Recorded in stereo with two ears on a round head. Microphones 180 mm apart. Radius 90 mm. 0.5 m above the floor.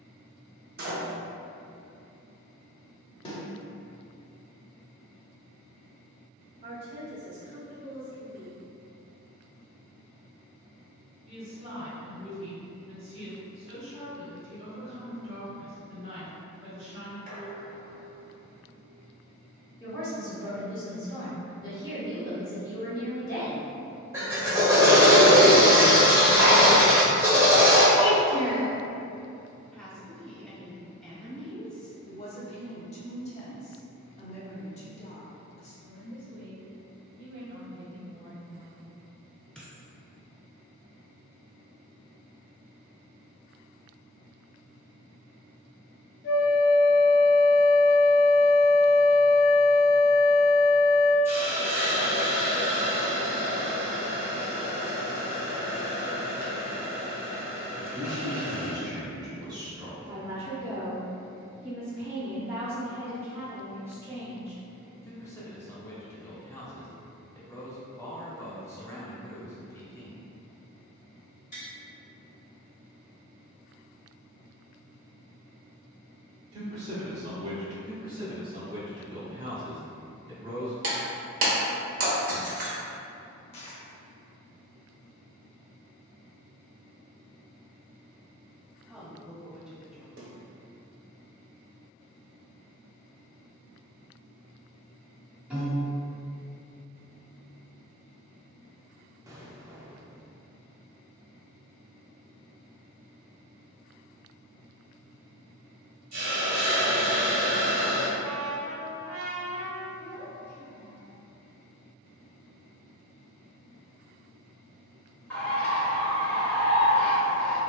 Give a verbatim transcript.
Our tent is as comfortable as can be. He is sly and witty, and seeth so sharply that he overcometh darkness of the night like a shining torchlight. Your horse must have broken loose in the storm, but here you look as if you were nearly dead. Victor! Has he any enemies? It was a pain too intense, a memory too dark. A storm is waiting. He went on getting more and more heavy. Drewson's mood change was strong. If I let her go, he must pay me a thousand head of cattle in exchange. The precipitous on which to build houses, it rose far above the surrounding roofs of Peking. Too precipitous on which to, too precipitous on which to build houses, it rose. Come, we'll go into the drawing room.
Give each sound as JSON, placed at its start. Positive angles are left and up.
{"t": 0.8, "sound": "a door slam", "side_deg": -50, "distance_m": 0.7}
{"t": 3.2, "sound": "a snare drum", "side_deg": 25, "distance_m": 1.0}
{"t": 6.6, "sound": "a woman speaking", "side_deg": -40, "distance_m": 1.5}
{"t": 11.2, "sound": "a woman speaking", "side_deg": -35, "distance_m": 1.9}
{"t": 17.3, "sound": "dishes clattering", "side_deg": -40, "distance_m": 1.4}
{"t": 19.8, "sound": "a woman speaking", "side_deg": 20, "distance_m": 1.5}
{"t": 24.1, "sound": "a drill", "side_deg": -15, "distance_m": 1.0}
{"t": 28.0, "sound": "a child speaking", "side_deg": -25, "distance_m": 0.8}
{"t": 29.7, "sound": "a woman speaking", "side_deg": 5, "distance_m": 0.8}
{"t": 32.1, "sound": "a woman speaking", "side_deg": 35, "distance_m": 0.9}
{"t": 35.9, "sound": "a woman speaking", "side_deg": -45, "distance_m": 0.9}
{"t": 39.5, "sound": "a dropped coin", "side_deg": 5, "distance_m": 1.1}
{"t": 46.2, "sound": "a flute", "side_deg": 55, "distance_m": 0.7}
{"t": 51.2, "sound": "a hiss", "side_deg": -15, "distance_m": 0.8}
{"t": 57.8, "sound": "a man speaking", "side_deg": -20, "distance_m": 1.0}
{"t": 60.0, "sound": "a woman speaking", "side_deg": -15, "distance_m": 0.7}
{"t": 65.0, "sound": "a man speaking", "side_deg": 15, "distance_m": 0.7}
{"t": 71.5, "sound": "tapping", "side_deg": 40, "distance_m": 1.3}
{"t": 76.5, "sound": "a man speaking", "side_deg": -35, "distance_m": 0.8}
{"t": 77.9, "sound": "a man speaking", "side_deg": -50, "distance_m": 1.5}
{"t": 80.8, "sound": "breaking glass", "side_deg": -45, "distance_m": 1.0}
{"t": 83.5, "sound": "a dropped coin", "side_deg": 30, "distance_m": 0.7}
{"t": 88.9, "sound": "a woman speaking", "side_deg": -5, "distance_m": 0.8}
{"t": 90.2, "sound": "a snare drum", "side_deg": -65, "distance_m": 0.9}
{"t": 95.5, "sound": "a piano", "side_deg": -5, "distance_m": 1.2}
{"t": 99.3, "sound": "an explosion", "side_deg": -15, "distance_m": 0.5}
{"t": 106.1, "sound": "a hiss", "side_deg": -45, "distance_m": 1.6}
{"t": 108.2, "sound": "a trumpet", "side_deg": -70, "distance_m": 0.5}
{"t": 110.0, "sound": "a child speaking", "side_deg": 10, "distance_m": 0.8}
{"t": 115.3, "sound": "a bird", "side_deg": 10, "distance_m": 1.0}